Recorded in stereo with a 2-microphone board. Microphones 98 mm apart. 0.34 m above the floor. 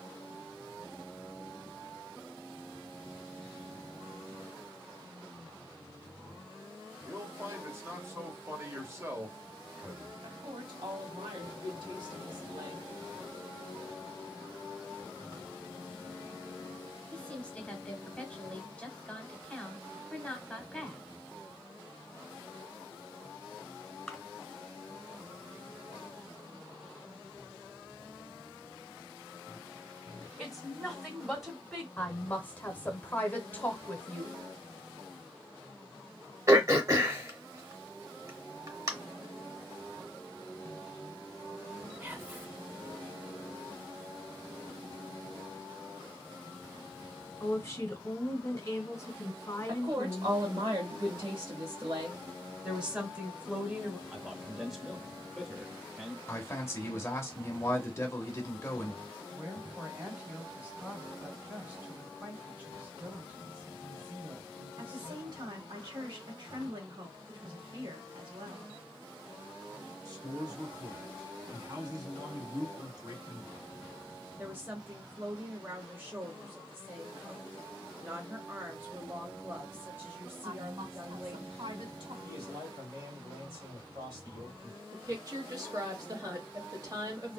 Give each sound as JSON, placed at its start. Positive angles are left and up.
{"t": 7.0, "sound": "a man speaking", "side_deg": -30, "distance_m": 1.0}
{"t": 10.2, "sound": "a woman speaking", "side_deg": -55, "distance_m": 1.7}
{"t": 17.1, "sound": "a woman speaking", "side_deg": 10, "distance_m": 0.9}
{"t": 24.1, "sound": "a splash", "side_deg": 5, "distance_m": 1.8}
{"t": 30.4, "sound": "a woman speaking", "side_deg": 0, "distance_m": 1.4}
{"t": 32.0, "sound": "a woman speaking", "side_deg": 15, "distance_m": 1.0}
{"t": 36.5, "sound": "throat clearing", "side_deg": -35, "distance_m": 0.8}
{"t": 42.0, "sound": "whispering", "side_deg": -25, "distance_m": 0.8}
{"t": 47.4, "sound": "a woman speaking", "side_deg": 30, "distance_m": 1.1}
{"t": 49.7, "sound": "a woman speaking", "side_deg": -45, "distance_m": 1.2}
{"t": 52.6, "sound": "a woman speaking", "side_deg": -10, "distance_m": 1.1}
{"t": 54.1, "sound": "a man speaking", "side_deg": -5, "distance_m": 1.0}
{"t": 56.3, "sound": "a man speaking", "side_deg": 30, "distance_m": 0.9}
{"t": 59.3, "sound": "a woman speaking", "side_deg": -15, "distance_m": 1.5}
{"t": 64.8, "sound": "a woman speaking", "side_deg": -55, "distance_m": 1.5}
{"t": 70.0, "sound": "a man speaking", "side_deg": -40, "distance_m": 2.0}
{"t": 74.4, "sound": "a woman speaking", "side_deg": -20, "distance_m": 0.9}
{"t": 80.4, "sound": "a woman speaking", "side_deg": -65, "distance_m": 1.8}
{"t": 82.2, "sound": "a man speaking", "side_deg": -45, "distance_m": 1.8}
{"t": 84.9, "sound": "a woman speaking", "side_deg": -40, "distance_m": 1.2}